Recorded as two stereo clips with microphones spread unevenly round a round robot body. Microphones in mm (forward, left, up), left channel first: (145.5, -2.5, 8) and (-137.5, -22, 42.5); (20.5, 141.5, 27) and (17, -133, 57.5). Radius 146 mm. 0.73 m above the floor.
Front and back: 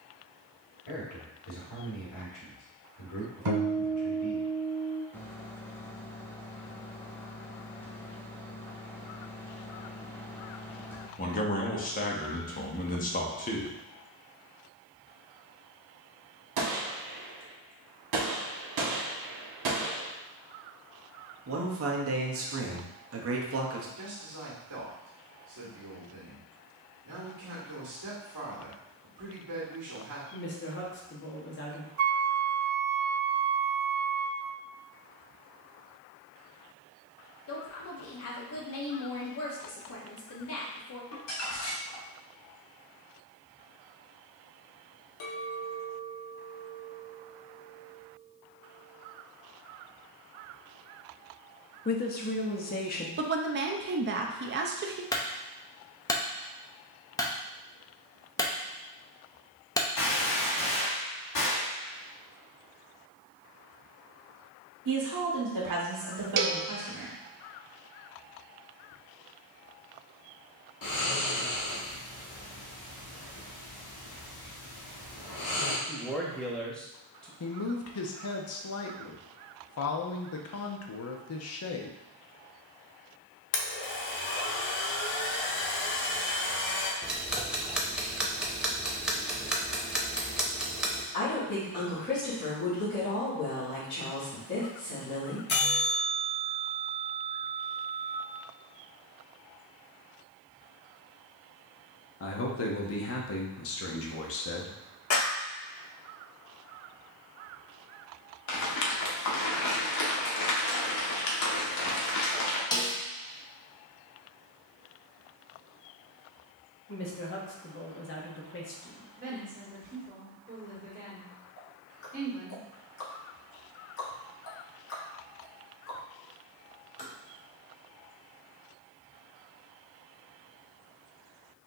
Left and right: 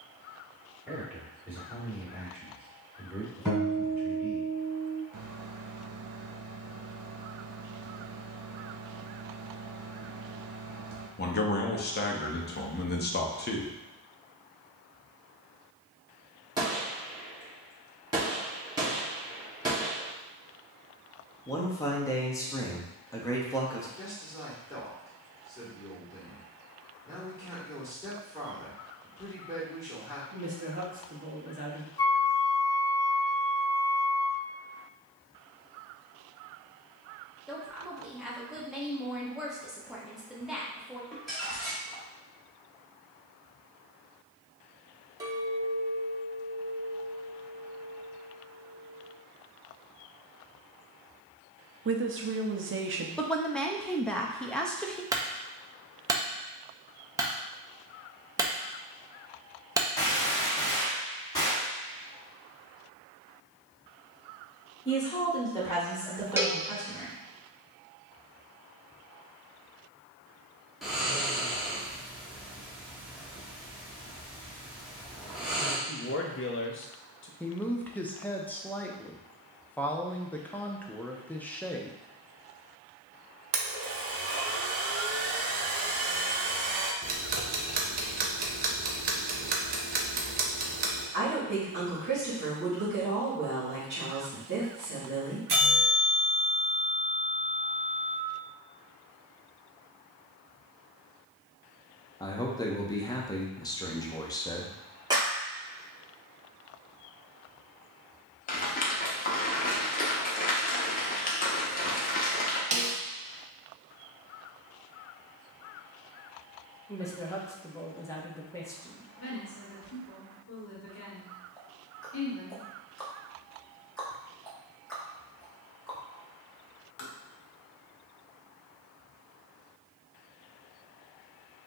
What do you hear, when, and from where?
0.9 s a man speaking: 5° right, 2.0 m
3.5 s a guitar: straight behind, 1.8 m
5.1 s a microwave: 70° right, 0.7 m
11.2 s a man speaking: 50° left, 0.8 m
16.6 s a gunshot: 170° right, 1.5 m
21.5 s a man speaking: 155° left, 0.9 m
24.0 s a man speaking: 165° left, 1.7 m
30.3 s a woman speaking: 30° right, 1.2 m
32.0 s a flute: 160° left, 0.7 m
37.5 s a woman speaking: straight ahead, 1.1 m
41.1 s crumpling: straight ahead, 1.8 m
45.2 s a clink: 10° right, 1.0 m
51.9 s a woman speaking: 45° right, 0.8 m
53.2 s a woman speaking: 160° left, 0.6 m
55.1 s a clunk: 20° right, 0.7 m
60.0 s a gunshot: 15° left, 2.0 m
64.8 s a woman speaking: 165° left, 1.7 m
66.4 s a cowbell: 175° right, 0.8 m
70.8 s snoring: straight ahead, 1.2 m
75.9 s a man speaking: 85° left, 0.9 m
77.4 s a woman speaking: 10° left, 0.7 m
83.5 s a blender: 50° right, 0.8 m
87.0 s ticking: 100° right, 0.5 m
91.1 s a woman speaking: 45° right, 2 m
95.5 s a bell: 45° right, 2 m
102.2 s a man speaking: 20° left, 0.8 m
105.1 s a clap: 15° right, 1.3 m
108.5 s a rattle: 30° left, 1.0 m
112.7 s a snare drum: 40° right, 0.9 m
116.9 s a woman speaking: 20° left, 1.0 m
119.2 s a woman speaking: 120° left, 1.9 m
121.6 s ticking: 5° left, 1.3 m
127.0 s tapping: 70° left, 1.0 m